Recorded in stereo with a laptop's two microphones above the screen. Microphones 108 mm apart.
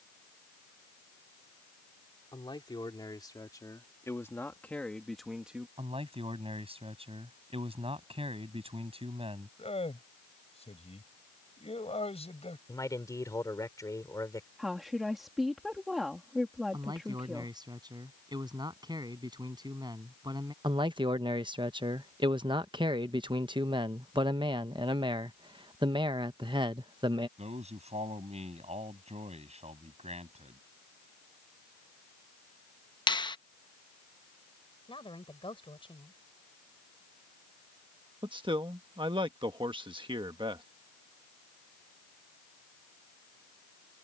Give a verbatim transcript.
Unlike the ordinary stretcher, it was not carried between two Unlike the ordinary stretcher, it was not carried between two men. Sir, said he, you are the... You might indeed hold a rectory or a vic... How should I speed but well, replied Unlike Petruchio. the ordinary stretcher, it was not carried between two men, but a man... Unlike the ordinary stretcher, it was not carried between two men, but a man and a mare. The mare at the head, the ma... Those who follow me, all joy shall be granted. Now they're into ghost watching. But still, I like the horses here best.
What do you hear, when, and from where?
2.3 s a man speaking: 45° left (ahead or behind); by 5.7 s 15° right (ahead or behind)
5.8 s a man speaking: 60° right (ahead or behind)
9.6 s a man speaking: 70° left (ahead or behind)
12.7 s a man speaking: 30° left (ahead or behind)
14.6 s a woman speaking: centre (ahead or behind)
16.7 s a man speaking: 40° right (ahead or behind)
20.6 s a man speaking: 45° right (ahead or behind)
27.4 s a man speaking: 85° right
33.1 s a finger snap: 45° left (ahead or behind)
34.9 s a woman speaking: 55° left (ahead or behind)
38.2 s a man speaking: 50° right (ahead or behind)